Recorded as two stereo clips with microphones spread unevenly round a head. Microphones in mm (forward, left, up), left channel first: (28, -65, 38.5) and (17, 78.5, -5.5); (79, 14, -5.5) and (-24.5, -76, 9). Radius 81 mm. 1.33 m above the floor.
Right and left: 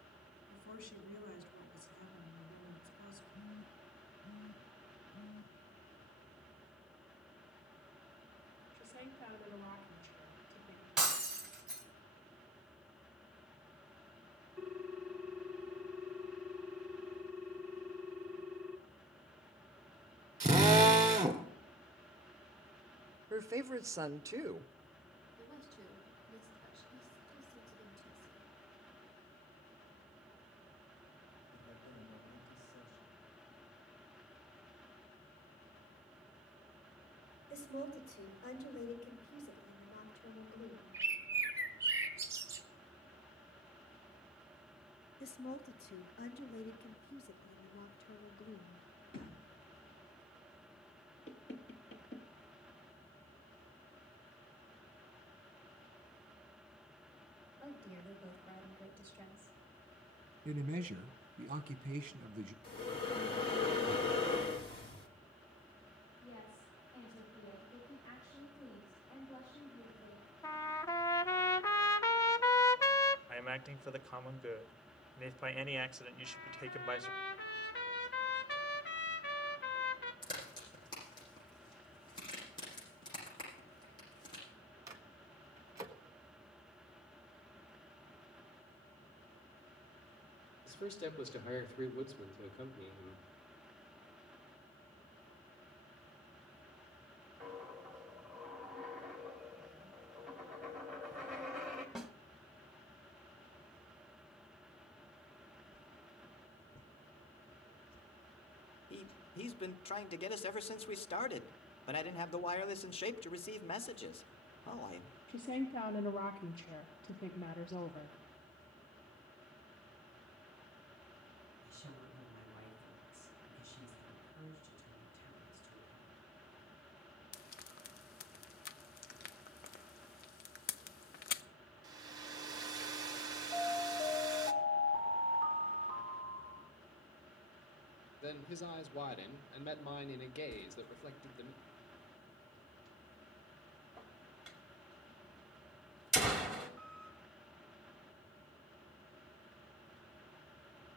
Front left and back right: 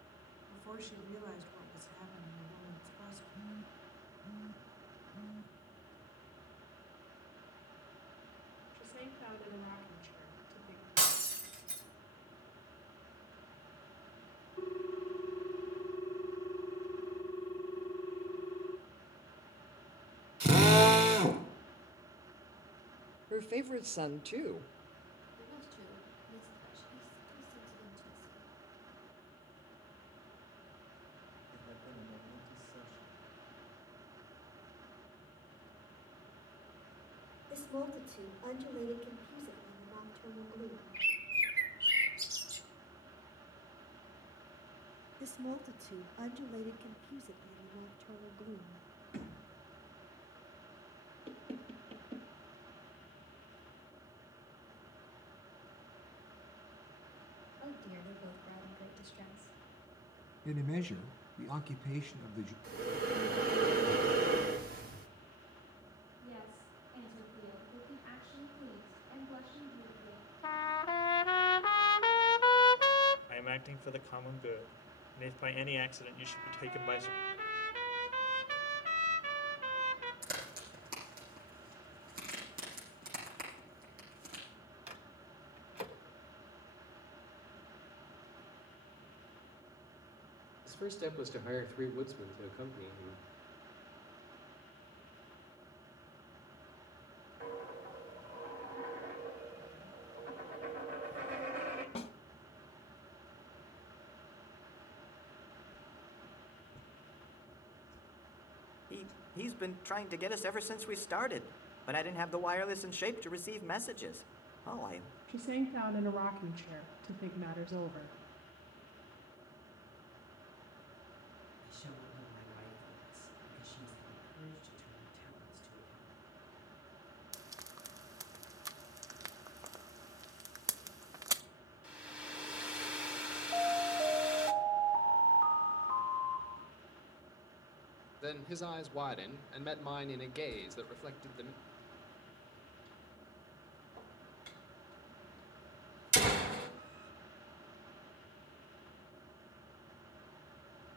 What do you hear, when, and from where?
0.5 s a woman speaking: 75° right, 3 m
3.3 s a phone buzzing: 30° right, 1.1 m
8.7 s a woman speaking: 160° right, 4 m
11.0 s breaking glass: 170° right, 2.5 m
14.6 s a ringtone: 15° right, 0.9 m
20.4 s a drill: 165° left, 1.9 m
23.3 s a woman speaking: 165° left, 0.5 m
25.4 s a woman speaking: 175° right, 5.5 m
31.5 s a man speaking: 115° right, 7 m
37.5 s a woman speaking: 90° right, 4 m
40.9 s a bird: straight behind, 1.4 m
45.2 s a woman speaking: 105° right, 1.3 m
49.1 s a thud: 140° right, 7.5 m
51.3 s knocking: 95° right, 1.9 m
57.6 s a woman speaking: 165° right, 5.5 m
60.5 s a man speaking: 150° left, 0.9 m
62.6 s breathing: 140° right, 1.4 m
66.2 s a woman speaking: 150° right, 6.5 m
70.4 s a trumpet: 20° right, 0.6 m
73.3 s a man speaking: 5° left, 0.8 m
76.2 s a trumpet: 110° right, 1.6 m
80.2 s a crack: 145° right, 9.5 m
84.9 s a microwave: 165° left, 1.4 m
90.7 s a man speaking: 135° right, 3.5 m
97.4 s a dropped coin: 175° right, 2.5 m
102.0 s a snare drum: straight ahead, 1.1 m
105.7 s a whoosh: 30° right, 0.9 m
108.9 s a man speaking: 35° right, 1.0 m
115.3 s a woman speaking: 150° right, 1.1 m
121.6 s a woman speaking: 160° right, 9.5 m
127.3 s frying: 75° right, 0.6 m
131.8 s a hair dryer: 170° left, 0.8 m
133.5 s an alarm: 140° right, 4 m
138.2 s a man speaking: 50° right, 1.1 m
140.5 s a door slam: 175° right, 2 m
146.8 s a squeak: 145° right, 1.5 m